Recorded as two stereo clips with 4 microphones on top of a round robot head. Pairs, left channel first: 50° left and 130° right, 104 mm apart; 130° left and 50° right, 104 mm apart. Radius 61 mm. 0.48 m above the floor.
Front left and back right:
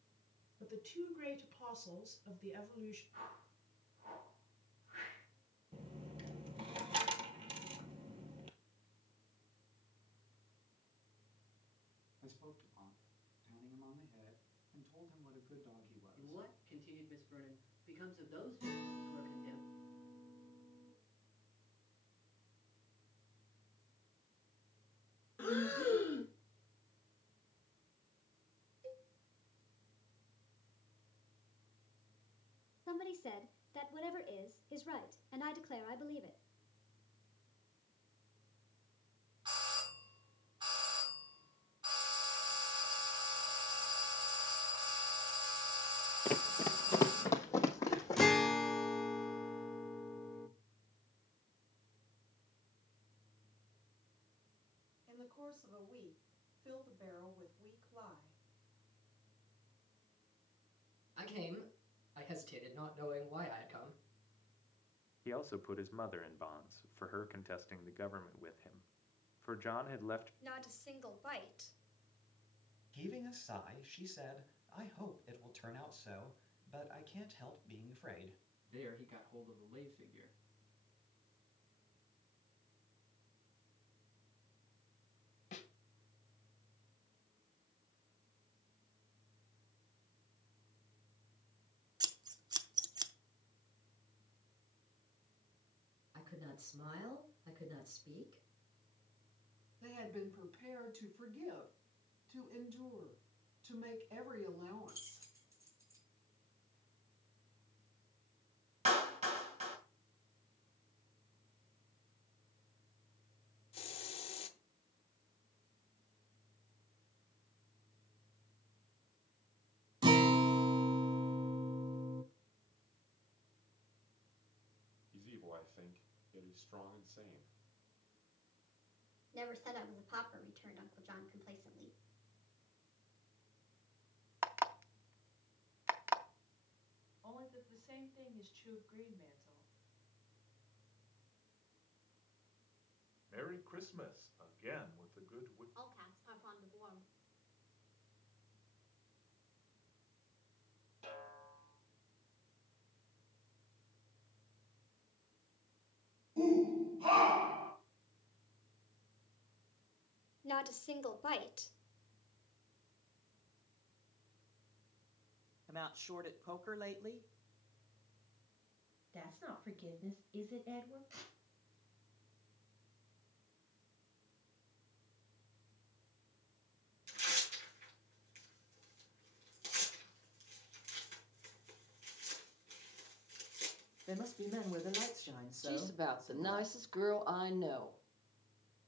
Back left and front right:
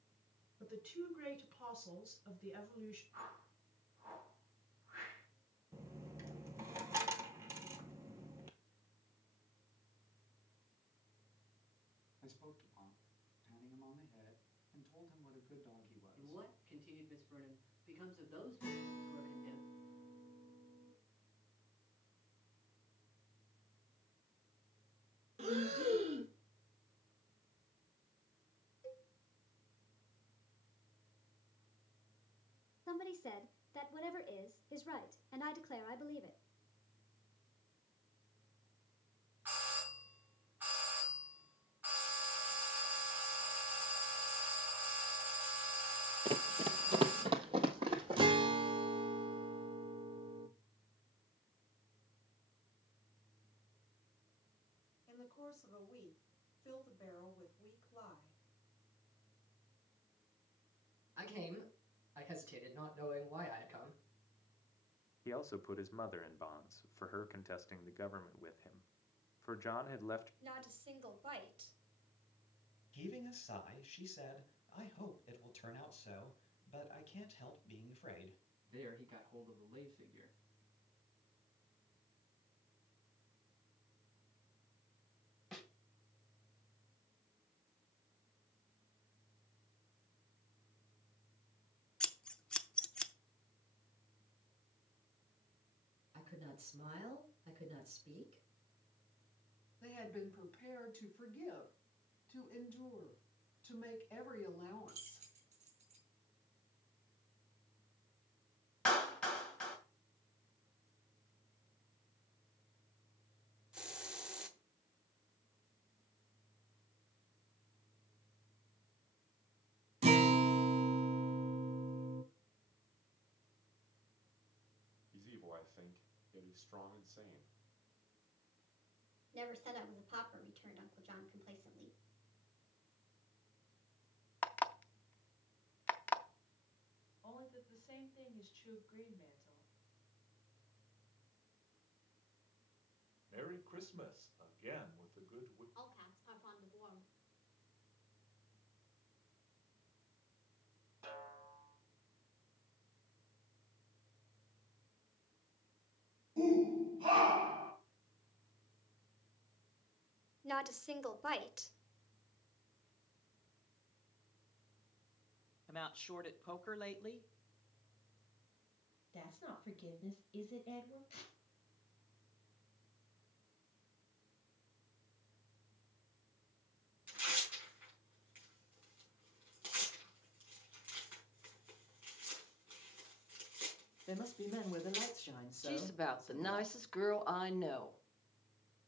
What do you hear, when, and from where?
0.6 s a woman speaking: 130° right, 6 m
3.1 s a whoosh: 120° right, 6 m
5.7 s a dropped coin: 110° right, 0.6 m
12.2 s a man speaking: 145° right, 4.5 m
16.2 s a man speaking: 130° right, 5 m
18.6 s a guitar: 155° right, 3 m
25.4 s breathing: 25° right, 1.0 m
28.8 s a cowbell: 170° right, 0.6 m
32.9 s a woman speaking: 80° left, 0.9 m
39.5 s a doorbell: 115° right, 2.5 m
46.2 s running footsteps: 25° right, 0.6 m; by 48.3 s 10° right, 1.5 m
48.2 s a guitar: 35° right, 0.6 m
55.1 s a woman speaking: 175° right, 2 m
61.2 s a man speaking: 120° right, 4 m
65.2 s a man speaking: 100° left, 0.8 m
70.4 s a woman speaking: 45° right, 2 m
72.9 s a man speaking: 155° left, 2.0 m
78.7 s a man speaking: 100° right, 3.5 m
85.5 s a snare drum: 40° left, 1.1 m
92.0 s scissors: 155° right, 0.6 m
96.1 s a woman speaking: 85° right, 5.5 m
99.8 s a woman speaking: 155° right, 4 m
104.9 s keys jangling: 70° right, 3.5 m
108.8 s a clap: 150° right, 2.5 m
113.7 s a hiss: 30° left, 1.0 m
120.0 s a guitar: 85° right, 0.7 m
125.1 s a man speaking: 110° right, 2.5 m
129.3 s a woman speaking: 75° right, 3.5 m
134.4 s an alarm clock: 175° right, 0.6 m
137.2 s a woman speaking: straight behind, 3 m
143.3 s a man speaking: 60° right, 2 m
145.8 s a woman speaking: 175° left, 2.0 m
151.0 s a snare drum: 120° right, 5.5 m
156.4 s a shout: 95° right, 2.5 m
160.4 s a woman speaking: 35° left, 1.2 m
165.7 s a man speaking: 160° right, 0.9 m
169.1 s a woman speaking: 160° left, 3.5 m
171.1 s tearing paper: 165° left, 2.5 m
177.1 s tearing paper: 125° right, 4.5 m
184.1 s a man speaking: straight behind, 1.2 m
185.6 s a woman speaking: 150° right, 1.1 m